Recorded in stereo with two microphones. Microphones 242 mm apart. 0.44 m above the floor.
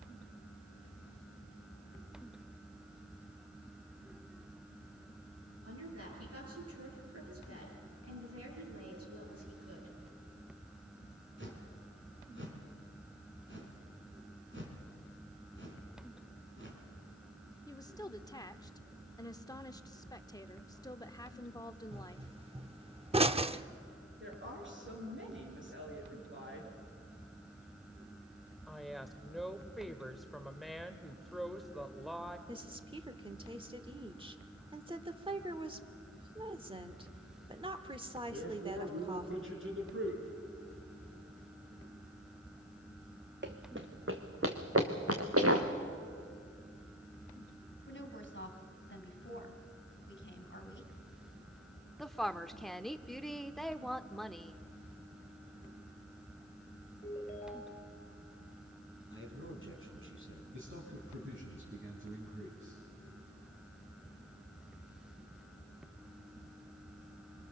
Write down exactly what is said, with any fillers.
Under that, he got some treasure for his bed, and there he lay as well as he could. He was still detached, an astonished spectator, still but half involved in life. There are so many, Miss Elliot replied. I ask no favors from a man who throws the lie. Missus Peterkin tasted each, and said the flavor was pleasant, but not precisely Therefore, that of we coffee. Will put you to the proof. We're no worse off than before we came, are we? The farmers can't eat beauty, they want money. I have no objection, she said. The stock of provisions began to increase.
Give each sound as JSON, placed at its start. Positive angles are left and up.
{"t": 5.6, "sound": "a woman speaking", "side_deg": -80, "distance_m": 9.5}
{"t": 11.4, "sound": "a whoosh", "side_deg": -55, "distance_m": 3.5}
{"t": 17.7, "sound": "a woman speaking", "side_deg": 15, "distance_m": 0.8}
{"t": 21.9, "sound": "a pop", "side_deg": -25, "distance_m": 0.6}
{"t": 24.2, "sound": "a woman speaking", "side_deg": -55, "distance_m": 5.5}
{"t": 28.7, "sound": "a woman speaking", "side_deg": 0, "distance_m": 1.2}
{"t": 32.5, "sound": "a woman speaking", "side_deg": -20, "distance_m": 1.3}
{"t": 38.3, "sound": "a man speaking", "side_deg": -55, "distance_m": 5.0}
{"t": 43.4, "sound": "running footsteps", "side_deg": -50, "distance_m": 1.5}
{"t": 47.9, "sound": "a woman speaking", "side_deg": 50, "distance_m": 2.5}
{"t": 52.0, "sound": "a woman speaking", "side_deg": 0, "distance_m": 0.7}
{"t": 57.0, "sound": "a ringtone", "side_deg": 25, "distance_m": 6.0}
{"t": 59.1, "sound": "a man speaking", "side_deg": -60, "distance_m": 3.5}
{"t": 60.5, "sound": "a man speaking", "side_deg": -55, "distance_m": 3.5}